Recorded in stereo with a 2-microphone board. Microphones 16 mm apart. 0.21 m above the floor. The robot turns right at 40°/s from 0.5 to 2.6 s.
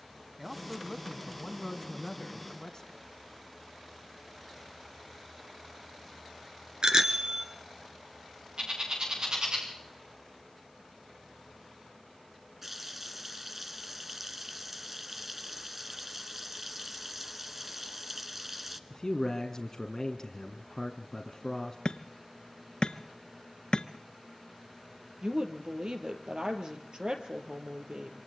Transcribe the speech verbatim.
They all stood looking from one road to another in perplexity. The few rags which remained to him, hardened by the frost. You wouldn't believe it, but I was a dreadful homely being.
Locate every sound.
0.4 s a man speaking: 30° right, 2.0 m; by 3.0 s 55° left, 2.0 m
6.8 s a bicycle bell: 55° right (ahead or behind), 2 m
8.6 s a bird: 60° right (ahead or behind), 9 m
12.6 s a running tap: 25° right (ahead or behind), 1.4 m
18.9 s a man speaking: 25° left (ahead or behind), 2 m
21.9 s hammering: 70° left (ahead or behind), 1.3 m
25.2 s a woman speaking: 70° right (ahead or behind), 4 m